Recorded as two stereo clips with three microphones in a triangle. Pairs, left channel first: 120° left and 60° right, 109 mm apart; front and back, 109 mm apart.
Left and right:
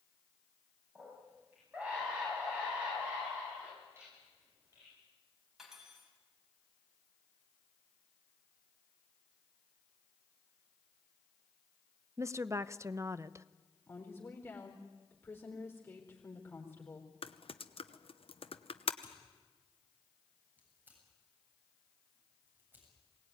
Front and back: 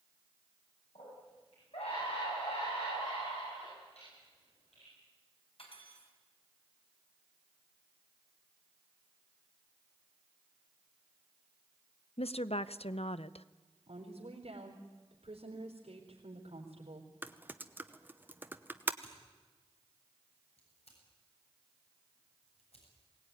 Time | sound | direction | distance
0.9 | a scream | 15° left | 8 m
5.6 | cutlery clinking | 25° left | 5.5 m
12.2 | a woman speaking | straight ahead | 0.6 m
13.9 | a woman speaking | 175° right | 3.5 m
17.2 | typing on a keyboard | 110° left | 0.9 m
19.0 | scissors | 10° left | 7.5 m